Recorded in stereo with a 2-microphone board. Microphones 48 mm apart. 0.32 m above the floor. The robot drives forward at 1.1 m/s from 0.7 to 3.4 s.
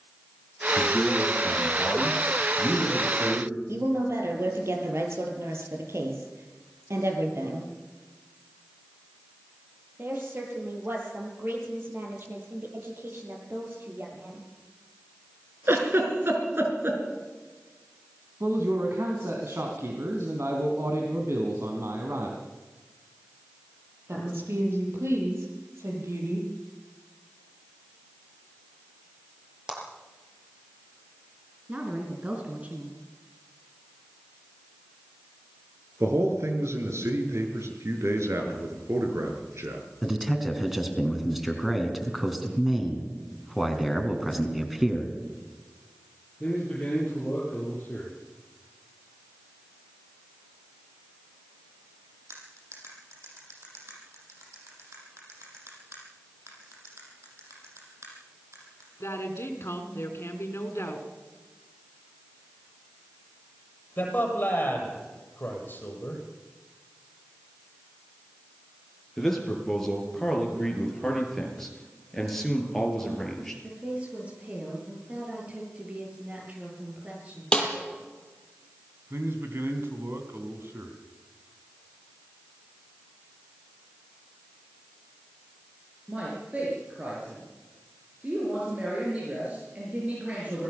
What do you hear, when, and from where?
0.8 s a man speaking: 15° right (ahead or behind), 5 m; by 3.5 s 10° right (ahead or behind), 8 m
3.7 s a woman speaking: 70° right (ahead or behind), 6.5 m
10.0 s a woman speaking: 50° right (ahead or behind), 7 m
15.7 s a giggle: 55° right (ahead or behind), 5 m
18.4 s a man speaking: 65° right (ahead or behind), 3.5 m
24.1 s a woman speaking: 75° right (ahead or behind), 9.5 m
29.7 s a clap: 15° right (ahead or behind), 5.5 m
31.7 s a woman speaking: 30° right (ahead or behind), 3.5 m
36.0 s a man speaking: 75° right (ahead or behind), 5 m
40.0 s a man speaking: 5° right (ahead or behind), 4 m
46.4 s a man speaking: 20° left (ahead or behind), 7.5 m
52.3 s cutlery clinking: 70° right (ahead or behind), 7 m
59.0 s a woman speaking: 65° left (ahead or behind), 4 m
64.0 s a man speaking: 45° left (ahead or behind), 8.5 m
69.2 s a man speaking: 10° left (ahead or behind), 6 m
73.6 s a woman speaking: 30° right (ahead or behind), 8 m
77.5 s a snare drum: 20° left (ahead or behind), 5.5 m
79.1 s a man speaking: 55° right (ahead or behind), 3.5 m
86.1 s a man speaking: 30° right (ahead or behind), 7 m